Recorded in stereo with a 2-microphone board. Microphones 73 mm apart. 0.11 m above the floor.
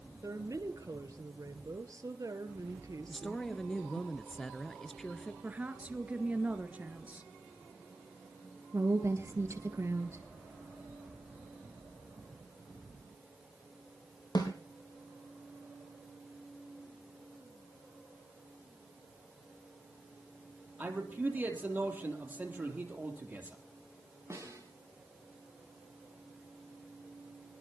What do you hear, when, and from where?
0.2 s a woman speaking: 50° right (ahead or behind), 1.7 m
3.1 s a woman speaking: 5° left (ahead or behind), 1.1 m
5.4 s a woman speaking: 20° right (ahead or behind), 1.8 m
8.7 s a woman speaking: 40° right (ahead or behind), 2.0 m
14.3 s a snare drum: 70° left (ahead or behind), 3.5 m
20.8 s a man speaking: 25° right (ahead or behind), 3.5 m
24.3 s a snare drum: 35° right (ahead or behind), 7 m